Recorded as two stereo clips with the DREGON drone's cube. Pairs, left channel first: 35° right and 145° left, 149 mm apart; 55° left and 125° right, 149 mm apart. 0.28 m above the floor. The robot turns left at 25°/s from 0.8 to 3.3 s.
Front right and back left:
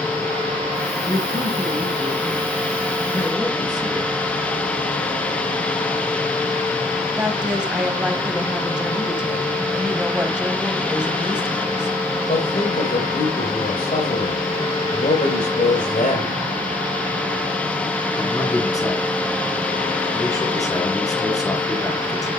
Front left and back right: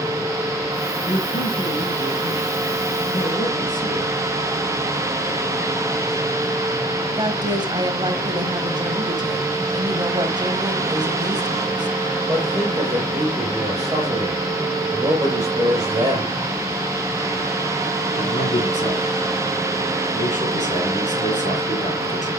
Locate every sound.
1.1 s a man speaking: 85° left, 3 m; by 4.1 s 25° left, 3 m
7.2 s a woman speaking: 135° right, 1.4 m
12.3 s a man speaking: 55° right, 5 m
18.1 s a man speaking: 30° left, 3 m